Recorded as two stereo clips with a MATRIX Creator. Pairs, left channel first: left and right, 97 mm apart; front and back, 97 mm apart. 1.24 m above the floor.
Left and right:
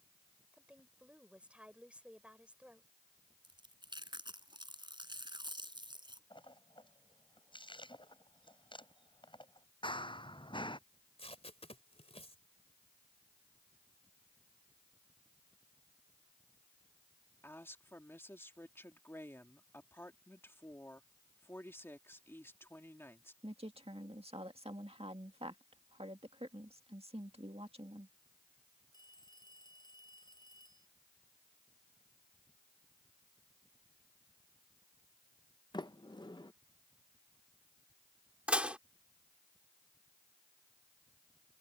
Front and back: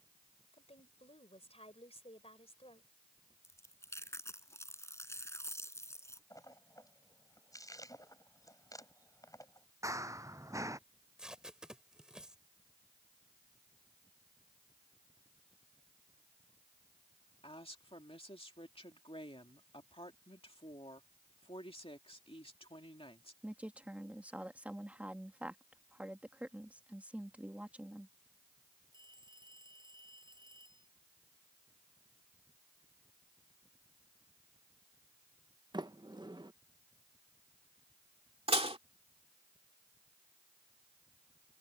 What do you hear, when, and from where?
0.5 s a woman speaking: 10° right
3.4 s chewing: 60° right
6.3 s a splash: 55° left
9.8 s running footsteps: 125° left
11.2 s tape being pulled: 95° left
17.4 s a woman speaking: 25° left
23.4 s a woman speaking: 105° right
28.9 s a phone ringing: 140° left
35.7 s a sliding door: 135° left
38.5 s dishes clattering: 165° right